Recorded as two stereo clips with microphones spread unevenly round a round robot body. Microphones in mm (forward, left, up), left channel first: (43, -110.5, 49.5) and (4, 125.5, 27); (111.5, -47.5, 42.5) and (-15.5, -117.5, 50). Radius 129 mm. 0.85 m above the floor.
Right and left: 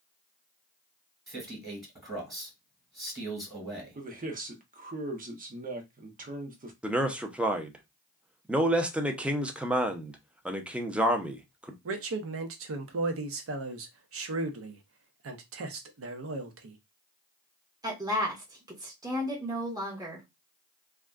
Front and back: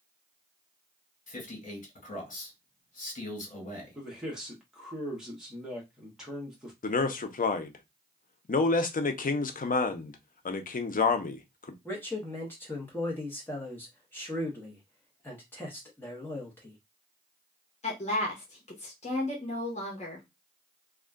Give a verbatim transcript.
fifty-eight across. Steals away. With a hiss, it curves its neck and turns the... The nurse replied, "No less than a king's command and a king's army could..." Richard meant to employ these fellows shrewdly and test their loyalty. At last he could stand it no longer.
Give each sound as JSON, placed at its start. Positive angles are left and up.
{"t": 1.3, "sound": "a man speaking", "azimuth_deg": 30, "distance_m": 1.7}
{"t": 4.0, "sound": "a man speaking", "azimuth_deg": 120, "distance_m": 0.8}
{"t": 6.8, "sound": "a man speaking", "azimuth_deg": 15, "distance_m": 0.6}
{"t": 11.8, "sound": "a man speaking", "azimuth_deg": 105, "distance_m": 0.7}
{"t": 17.8, "sound": "a woman speaking", "azimuth_deg": 35, "distance_m": 1.0}